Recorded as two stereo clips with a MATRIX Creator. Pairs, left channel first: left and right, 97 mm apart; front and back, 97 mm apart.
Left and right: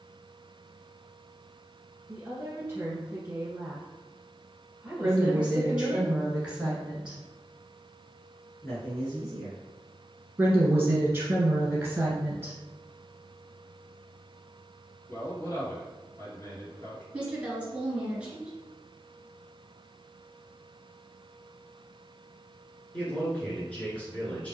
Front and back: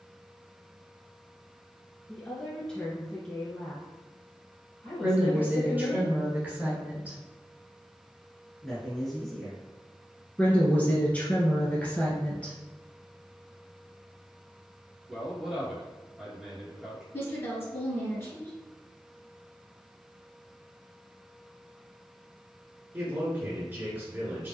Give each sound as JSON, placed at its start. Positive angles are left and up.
{"t": 2.1, "sound": "a woman speaking", "azimuth_deg": -70, "distance_m": 1.2}
{"t": 5.0, "sound": "a woman speaking", "azimuth_deg": -155, "distance_m": 1.2}
{"t": 8.6, "sound": "a man speaking", "azimuth_deg": 90, "distance_m": 1.4}
{"t": 10.4, "sound": "a woman speaking", "azimuth_deg": -55, "distance_m": 1.1}
{"t": 15.1, "sound": "a man speaking", "azimuth_deg": 95, "distance_m": 1.5}
{"t": 17.1, "sound": "a woman speaking", "azimuth_deg": -25, "distance_m": 1.4}
{"t": 22.9, "sound": "a man speaking", "azimuth_deg": 145, "distance_m": 1.4}